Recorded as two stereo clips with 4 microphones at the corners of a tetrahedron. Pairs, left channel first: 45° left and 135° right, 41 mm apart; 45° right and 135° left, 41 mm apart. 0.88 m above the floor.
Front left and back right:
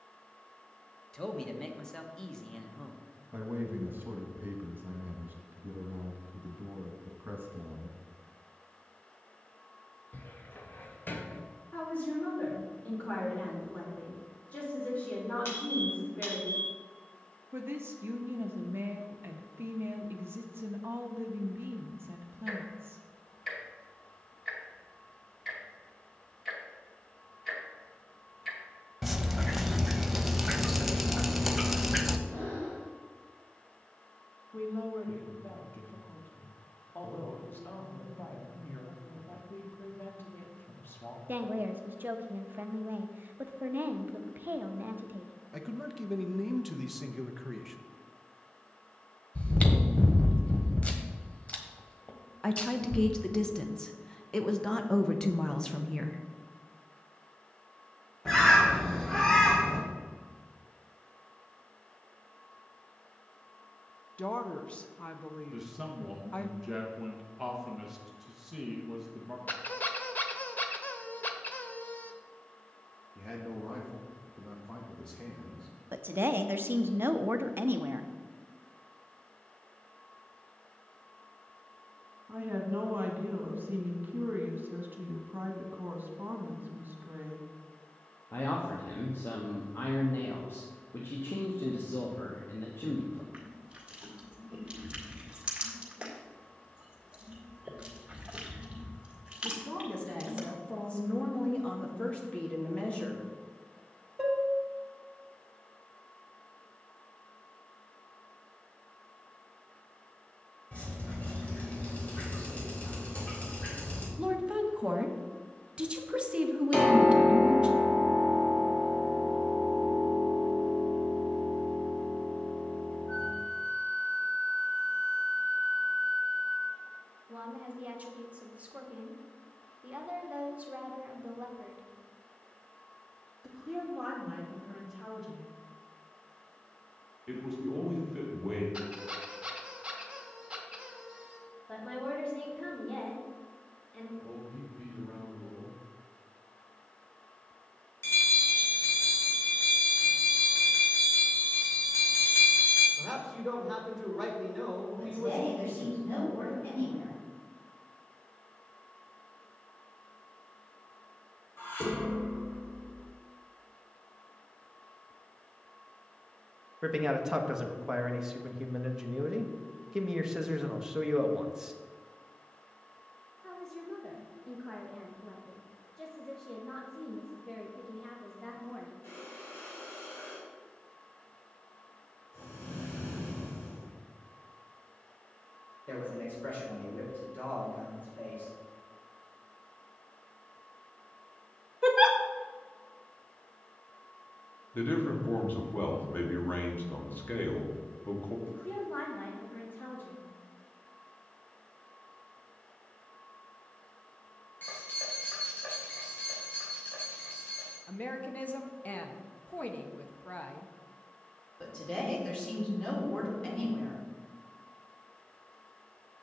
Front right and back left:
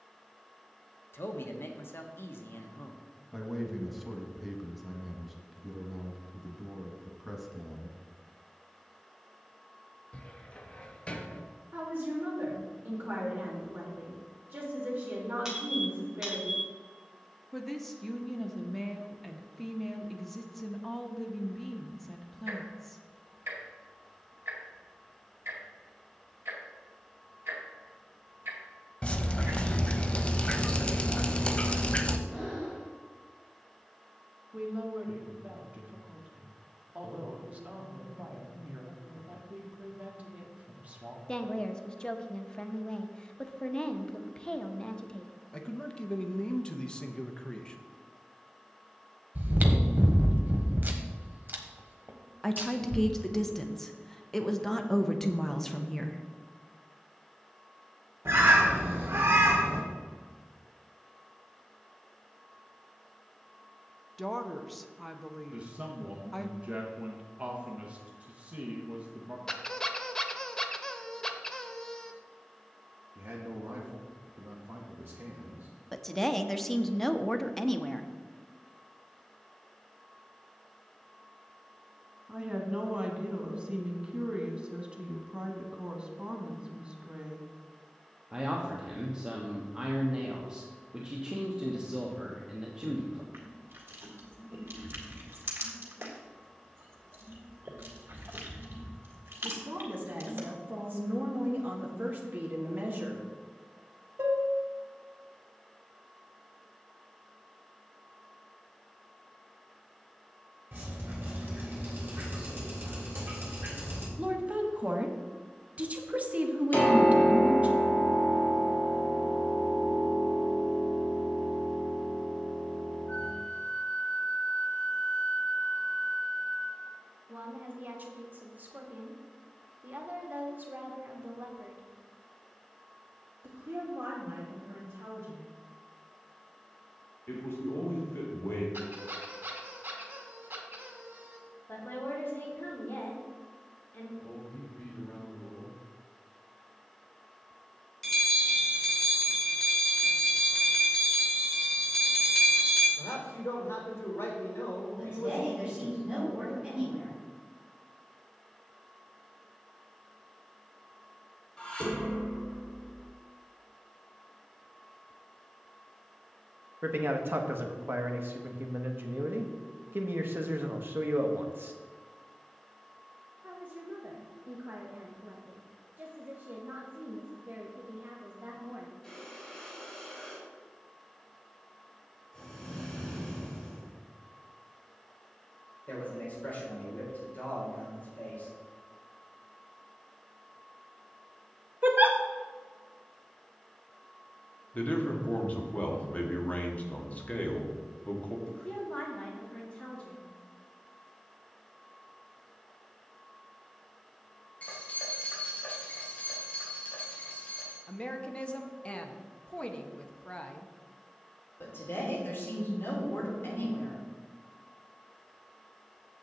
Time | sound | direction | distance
1.1 | a man speaking | 25° right | 1.1 m
3.3 | a man speaking | 135° right | 1.3 m
10.1 | a cupboard door | 10° left | 0.8 m
11.7 | a woman speaking | 95° left | 3 m
15.4 | a squeak | 55° left | 4 m
17.5 | a woman speaking | 135° right | 0.7 m
22.5 | ticking | 130° left | 2 m
29.0 | dripping | 55° right | 0.7 m
32.3 | breathing | 50° left | 4 m
34.5 | a woman speaking | 75° left | 1.5 m
41.3 | a woman speaking | 115° right | 0.8 m
45.5 | a man speaking | 55° right | 0.7 m
49.4 | chewing | 95° left | 1.2 m
52.4 | a woman speaking | 15° left | 0.7 m
58.2 | a bird | 125° left | 1.8 m
64.2 | a woman speaking | 40° left | 0.6 m
65.5 | a man speaking | 145° left | 1.0 m
69.5 | a squeak | 25° left | 0.8 m
73.2 | a man speaking | 110° left | 1.2 m
75.9 | a woman speaking | 130° right | 0.7 m
82.3 | a woman speaking | 165° right | 1.5 m
88.3 | a man speaking | 65° left | 1.0 m
93.3 | crushing | 160° left | 1.9 m
99.4 | a woman speaking | 100° left | 1.3 m
104.2 | dishes clattering | 150° left | 1.2 m
110.7 | dripping | 95° left | 3.5 m
114.2 | a woman speaking | 170° left | 1.1 m
116.7 | a piano | 10° right | 1.7 m
123.1 | a flute | 5° right | 1.0 m
127.3 | a woman speaking | 175° left | 1.4 m
133.4 | a woman speaking | 135° left | 2.0 m
137.3 | a man speaking | 50° right | 2.0 m
138.7 | a squeak | 155° left | 2 m
141.7 | a woman speaking | 20° right | 3 m
144.2 | a man speaking | straight ahead | 3.5 m
148.0 | a bell | 35° left | 2.5 m
153.0 | a man speaking | 40° right | 3 m
155.0 | a woman speaking | 70° left | 3.5 m
161.6 | dishes clattering | 20° left | 2 m
166.8 | a man speaking | 150° left | 1.1 m
173.4 | a woman speaking | 115° left | 1.0 m
179.0 | breathing | 30° left | 2.5 m
185.9 | a man speaking | 5° left | 4 m
191.8 | a giggle | 160° left | 1.0 m
194.7 | a man speaking | 5° left | 1.5 m
198.5 | a woman speaking | 15° left | 1.8 m
204.6 | keys jangling | 10° left | 2.5 m
207.9 | a woman speaking | 10° left | 0.9 m
211.6 | a woman speaking | 20° right | 2.5 m